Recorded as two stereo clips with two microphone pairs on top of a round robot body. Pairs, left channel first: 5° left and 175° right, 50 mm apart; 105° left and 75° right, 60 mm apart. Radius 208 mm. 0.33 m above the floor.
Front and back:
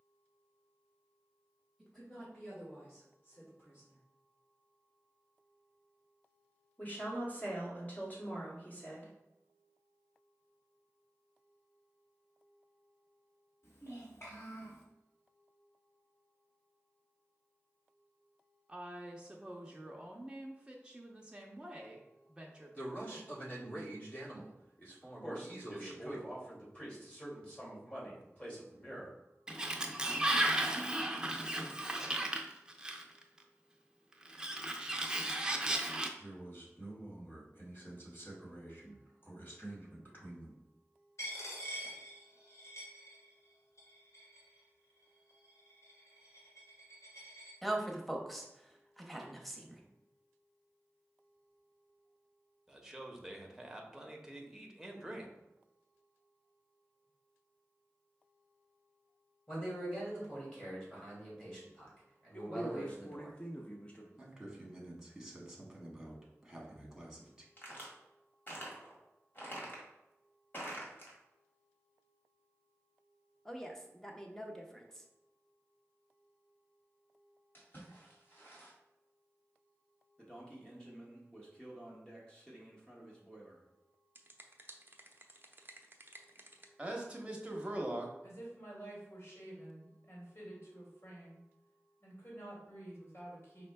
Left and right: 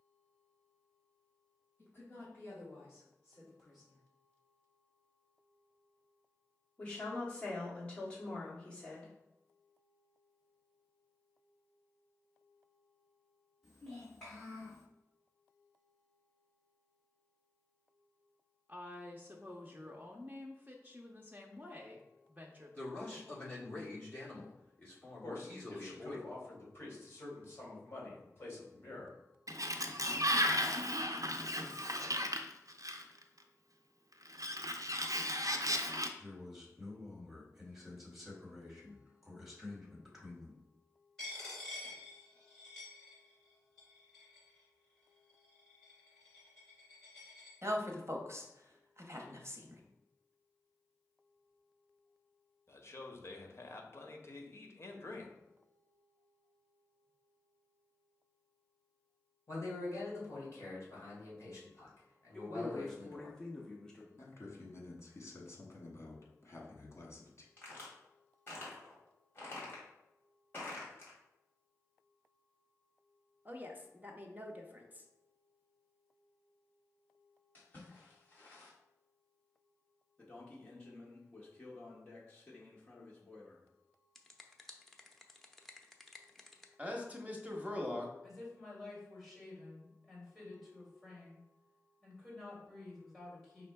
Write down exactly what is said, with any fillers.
"It could not be otherwise," said the prisoner. "We shall not sail until tomorrow," he said. "I suppose your own name fits you in the same way," ventured the... The rush of an enraged animal is far more easily avoided. She could have offered the priest a certain sum of money in place of the mirror. There was no longer any sense of separation or estrangement between them. Now for the folks. I've had enough scenery. That shows they had had plenty to eat and drink. When they were again in the pony carriage behind the impatient Puck, and were well away from the door. Thing of you, Mister After a few minutes, he said something about having a glass of tea. Oh yes, that made no difference. The donkey engineman was killed on deck sitting in front of his boiler. As to Mister Verloc... As if my life were shaven and fitted to a frame, and could not breathe without a key.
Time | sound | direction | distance
1.8 | a woman speaking | 75° left | 1.9 m
6.8 | a woman speaking | 35° left | 1.9 m
13.6 | a child speaking | 35° left | 1.9 m
18.7 | a woman speaking | 100° right | 0.9 m
22.7 | a man speaking | 40° left | 2 m
25.2 | a man speaking | 60° left | 2.5 m
29.5 | a sliding door | 95° right | 0.5 m
36.2 | a man speaking | 15° left | 2 m
41.2 | a dropped coin | 25° left | 1.8 m
47.6 | a woman speaking | 75° right | 1.1 m
52.7 | a man speaking | 90° left | 1.1 m
59.5 | a man speaking | 65° left | 2.5 m
62.3 | a man speaking | 30° left | 0.9 m
64.2 | a man speaking | 90° left | 1.6 m
67.6 | a crack | 50° left | 1.6 m
73.5 | a woman speaking | 50° right | 1.0 m
77.5 | a splash | 45° left | 2.0 m
80.2 | a man speaking | 50° left | 1.5 m
84.2 | a finger snap | 170° right | 0.8 m
86.8 | a man speaking | 115° right | 1.1 m
88.2 | a woman speaking | 25° left | 1.9 m